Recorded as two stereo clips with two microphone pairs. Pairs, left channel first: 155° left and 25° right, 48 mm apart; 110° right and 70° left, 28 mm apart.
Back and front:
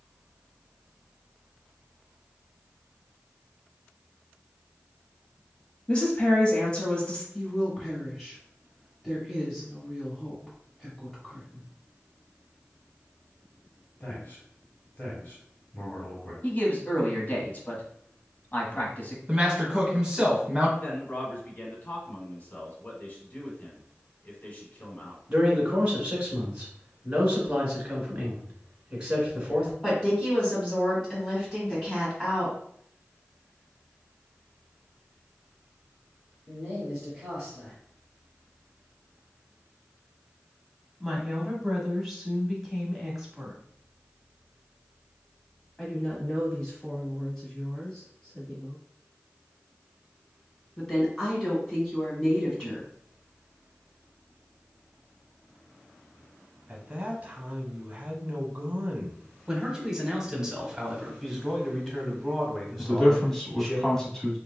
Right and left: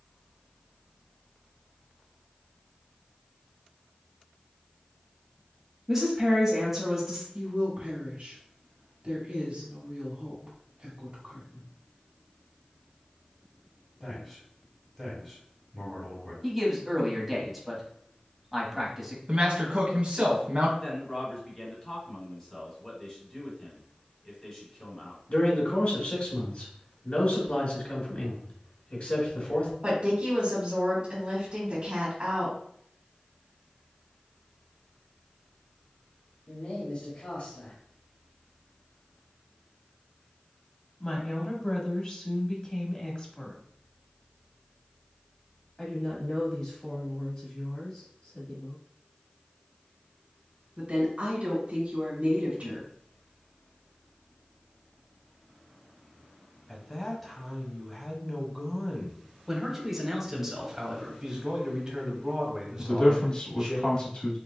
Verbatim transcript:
Missus Parry's answer was this. "You will perish. There is no real hope," echoed Carton. "Thanks, thanks," murmured Holbrook. "He gives earlier dates, but I practice it." The master cook himself mounted. Then the robbers began to talk among themselves what they should do with him, if they should kill him out. During the course of six months, no supplies had come from England, except the fourth. But Dickie was absorbed in lifting the cat out. Your name is DaCosta. My elder brothers soon became expert. I do not know these foreign words of yours, said Ivo. But then I don't think you are made of dirt. At that time, you had no gun. When Hercules announced himself, however, he's going to return to Broadway this autumn. The difference was constituted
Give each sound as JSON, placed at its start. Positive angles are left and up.
{"t": 5.9, "sound": "a woman speaking", "azimuth_deg": 140, "distance_m": 1.0}
{"t": 7.3, "sound": "a woman speaking", "azimuth_deg": 80, "distance_m": 1.9}
{"t": 14.0, "sound": "a man speaking", "azimuth_deg": 165, "distance_m": 1.8}
{"t": 16.4, "sound": "a man speaking", "azimuth_deg": 155, "distance_m": 1.1}
{"t": 19.3, "sound": "a man speaking", "azimuth_deg": 60, "distance_m": 1.4}
{"t": 20.8, "sound": "a man speaking", "azimuth_deg": -170, "distance_m": 1.4}
{"t": 25.3, "sound": "a man speaking", "azimuth_deg": -95, "distance_m": 2.0}
{"t": 29.8, "sound": "a woman speaking", "azimuth_deg": 85, "distance_m": 1.3}
{"t": 36.5, "sound": "a man speaking", "azimuth_deg": -95, "distance_m": 1.6}
{"t": 41.0, "sound": "a woman speaking", "azimuth_deg": -110, "distance_m": 1.2}
{"t": 45.8, "sound": "a woman speaking", "azimuth_deg": -140, "distance_m": 1.5}
{"t": 50.8, "sound": "a woman speaking", "azimuth_deg": 80, "distance_m": 1.5}
{"t": 56.7, "sound": "a man speaking", "azimuth_deg": -30, "distance_m": 1.1}
{"t": 59.5, "sound": "a man speaking", "azimuth_deg": 20, "distance_m": 0.9}
{"t": 61.2, "sound": "a man speaking", "azimuth_deg": 75, "distance_m": 1.0}
{"t": 62.8, "sound": "a man speaking", "azimuth_deg": -130, "distance_m": 1.2}